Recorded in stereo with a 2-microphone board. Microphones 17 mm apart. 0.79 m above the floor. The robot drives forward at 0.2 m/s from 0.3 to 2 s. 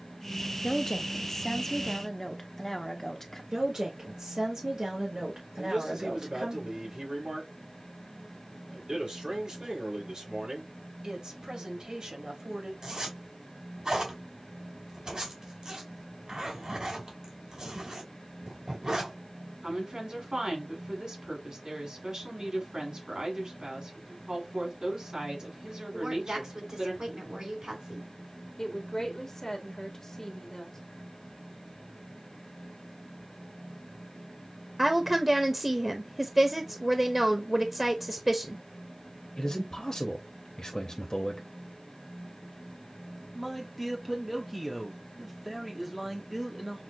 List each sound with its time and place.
0.6 s a woman speaking: 35° left (ahead or behind), 0.7 m; by 3.4 s 25° left (ahead or behind), 0.9 m
3.5 s a woman speaking: 55° right (ahead or behind), 1.5 m
5.6 s a man speaking: 65° right (ahead or behind), 3.5 m
11.0 s a woman speaking: 65° right (ahead or behind), 1.2 m
12.8 s a zipper: 70° right (ahead or behind), 2.0 m
19.6 s a woman speaking: 65° right (ahead or behind), 3 m
25.9 s a woman speaking: 75° right (ahead or behind), 3 m
28.6 s a woman speaking: 45° left (ahead or behind), 1.3 m
34.8 s a woman speaking: 15° right (ahead or behind), 0.6 m
39.4 s a man speaking: 60° left (ahead or behind), 0.7 m
43.4 s a man speaking: centre (ahead or behind), 0.8 m